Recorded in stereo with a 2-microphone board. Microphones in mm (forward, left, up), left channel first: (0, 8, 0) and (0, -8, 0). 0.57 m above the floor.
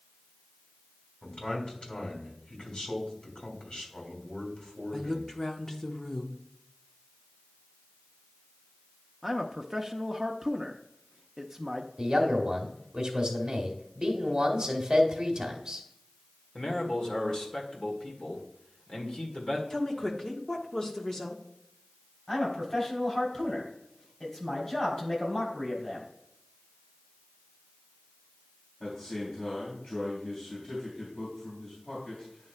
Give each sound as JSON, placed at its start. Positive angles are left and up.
{"t": 1.2, "sound": "a man speaking", "side_deg": 65, "distance_m": 3.0}
{"t": 4.9, "sound": "a woman speaking", "side_deg": 35, "distance_m": 0.9}
{"t": 9.2, "sound": "a man speaking", "side_deg": -15, "distance_m": 0.6}
{"t": 12.0, "sound": "a man speaking", "side_deg": -45, "distance_m": 1.4}
{"t": 16.6, "sound": "a man speaking", "side_deg": 50, "distance_m": 1.8}
{"t": 19.7, "sound": "a woman speaking", "side_deg": 40, "distance_m": 1.3}
{"t": 22.3, "sound": "a man speaking", "side_deg": 25, "distance_m": 3.5}
{"t": 28.8, "sound": "a man speaking", "side_deg": 50, "distance_m": 3.0}